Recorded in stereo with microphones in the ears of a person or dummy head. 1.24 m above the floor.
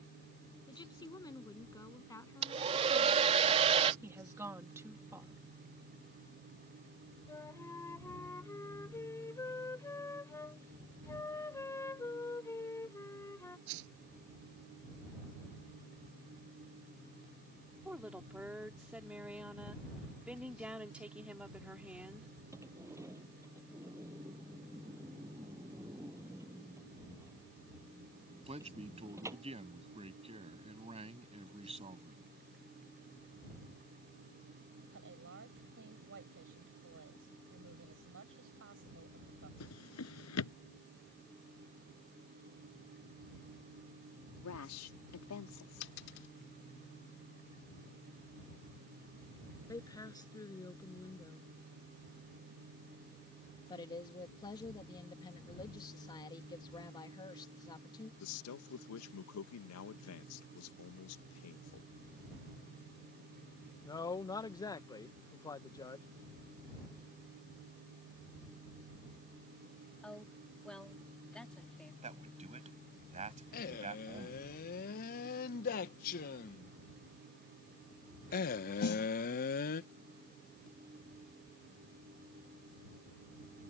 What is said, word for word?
The gypsy woman wouldn't go without her man. He has gone too far. Poor little bird, said Mariana, bending down and taking him up in her hand. Fletchby told it again with great care and rang every sovereign. Cut a large, clean whitefish into fillets, removing as much as possible of the cover. Rash advances. They passed through the open window. But it is with pleasure that the Independent Religious Society gives Rabbi Hirsch this opportunity. The stealth with which Mukoki now advanced was almost painful. No, not exactly, replied the judge. Oh, well, that's unfair. That would do it. That and that and action. And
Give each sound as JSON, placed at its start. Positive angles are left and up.
{"t": 0.7, "sound": "a woman speaking", "side_deg": 20}
{"t": 2.4, "sound": "a hair dryer", "side_deg": -25}
{"t": 4.0, "sound": "a woman speaking", "side_deg": -10}
{"t": 7.3, "sound": "a flute", "side_deg": 10}
{"t": 13.7, "sound": "a whoosh", "side_deg": -60}
{"t": 17.9, "sound": "a woman speaking", "side_deg": -10}
{"t": 22.5, "sound": "a sliding door", "side_deg": -20}
{"t": 28.5, "sound": "a man speaking", "side_deg": -35}
{"t": 34.9, "sound": "a woman speaking", "side_deg": -65}
{"t": 39.6, "sound": "a drawer", "side_deg": 75}
{"t": 44.4, "sound": "a woman speaking", "side_deg": 80}
{"t": 45.8, "sound": "a dropped coin", "side_deg": 65}
{"t": 49.7, "sound": "a woman speaking", "side_deg": 15}
{"t": 53.7, "sound": "a woman speaking", "side_deg": 25}
{"t": 58.2, "sound": "a man speaking", "side_deg": 75}
{"t": 63.9, "sound": "a man speaking", "side_deg": 15}
{"t": 70.0, "sound": "a woman speaking", "side_deg": 5}
{"t": 72.0, "sound": "a man speaking", "side_deg": -35}
{"t": 73.5, "sound": "a man speaking", "side_deg": 45}
{"t": 78.8, "sound": "a snare drum", "side_deg": 45}